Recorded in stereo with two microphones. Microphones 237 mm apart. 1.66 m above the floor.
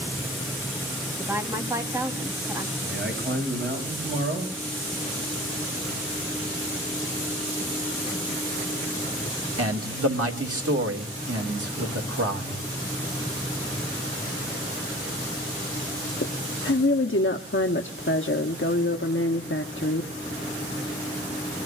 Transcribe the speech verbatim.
Divide my five thousand. But I'm... May I climb the mountain tomorrow? And the mighty story ends with a cry. I really do not find much pleasure in going over manufacturing.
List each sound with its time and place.
1.2 s a woman speaking: 10° right (ahead or behind), 3.5 m
2.8 s a man speaking: 50° right (ahead or behind), 9 m
9.6 s a man speaking: 75° right (ahead or behind), 2.5 m
16.2 s a woman speaking: 55° left (ahead or behind), 0.9 m